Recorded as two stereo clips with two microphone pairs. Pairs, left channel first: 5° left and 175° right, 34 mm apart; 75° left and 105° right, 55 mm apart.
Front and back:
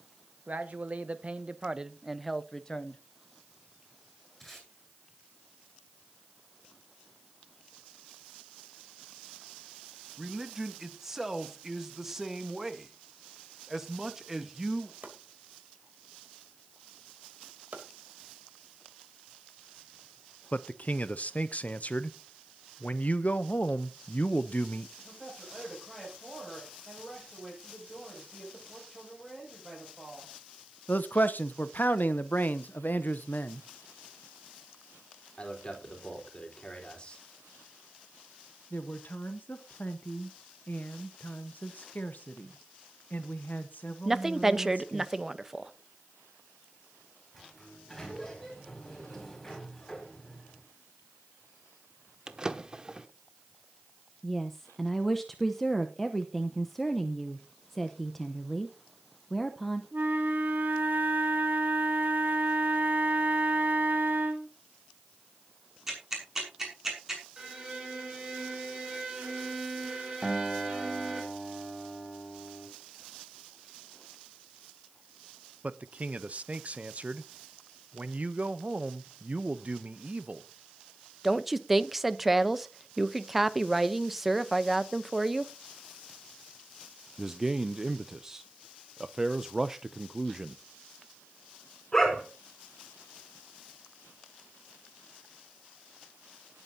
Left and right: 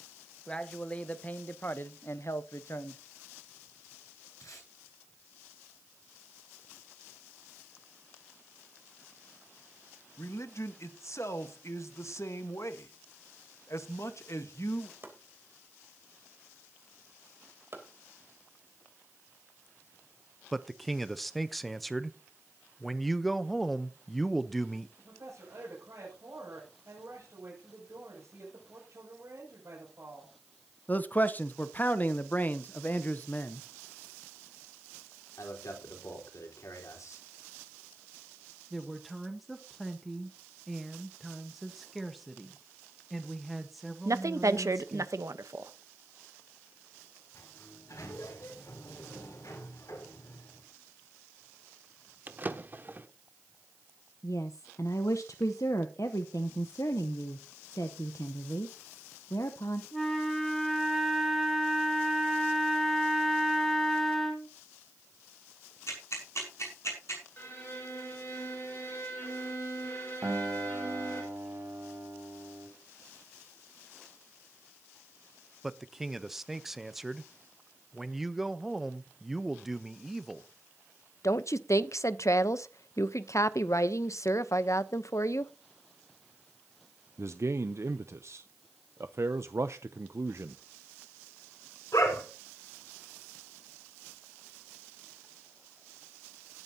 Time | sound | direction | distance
0.5 | a man speaking | 150° left | 1.6 m
4.4 | tape being pulled | 85° left | 9.5 m
10.2 | a man speaking | 105° left | 1.3 m
15.0 | chopping | 145° right | 3 m
20.5 | a man speaking | 5° right | 0.7 m
25.0 | a man speaking | 80° right | 6.5 m
30.9 | a man speaking | 25° left | 0.8 m
35.4 | a man speaking | 60° left | 4 m
38.7 | a woman speaking | 15° right | 1.1 m
44.0 | a woman speaking | 100° right | 0.9 m
47.3 | a sliding door | 85° left | 4.5 m
52.3 | a drawer | 125° right | 1.1 m
54.2 | a woman speaking | 85° left | 0.9 m
59.9 | a flute | 165° left | 1.9 m
65.9 | ticking | 105° left | 6.5 m
67.4 | a violin | 120° left | 6.5 m
70.2 | a guitar | 90° right | 5.5 m
75.6 | a man speaking | 170° left | 0.7 m
81.2 | a woman speaking | 100° left | 0.7 m
87.2 | a man speaking | 105° right | 0.6 m
91.9 | a dog barking | 80° left | 6.5 m